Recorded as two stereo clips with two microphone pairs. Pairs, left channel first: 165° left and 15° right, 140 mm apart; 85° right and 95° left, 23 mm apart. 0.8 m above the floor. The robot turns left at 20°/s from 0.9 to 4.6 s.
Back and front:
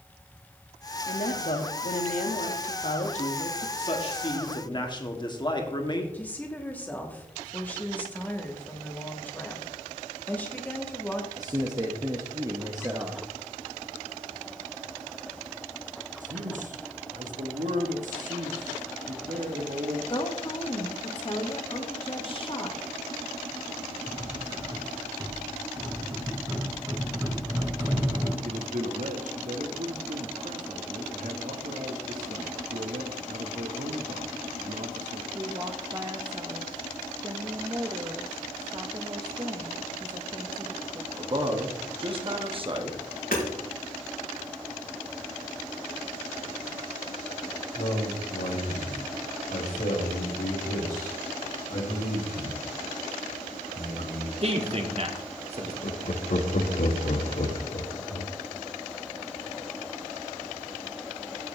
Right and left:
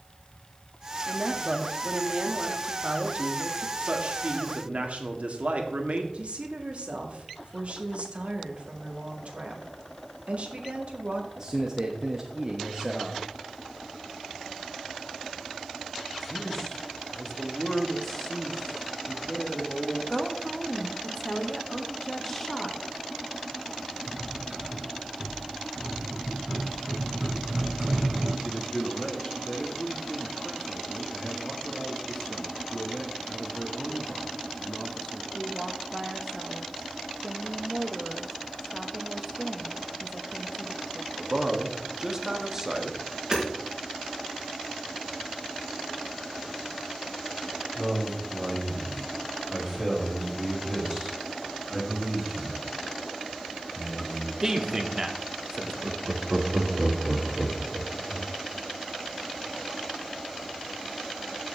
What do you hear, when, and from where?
1.1 s a woman speaking: 175° left, 1.3 m; by 3.7 s 125° left, 1.3 m
3.8 s a man speaking: 125° left, 1.8 m; by 6.0 s 110° left, 1.8 m
6.1 s a woman speaking: 90° left, 2.0 m
11.4 s a man speaking: 40° left, 1.1 m
16.2 s a man speaking: 15° right, 1.4 m
20.1 s a woman speaking: 160° right, 1.2 m
24.1 s cutlery clinking: 50° left, 2 m
28.4 s a man speaking: 25° right, 1.0 m
35.4 s a woman speaking: 20° left, 0.9 m
41.1 s a man speaking: 30° left, 1.4 m
43.3 s hammering: 155° left, 4 m
47.8 s a man speaking: 170° left, 5 m
54.4 s a man speaking: 30° left, 1.4 m
55.8 s laughter: 145° left, 1.1 m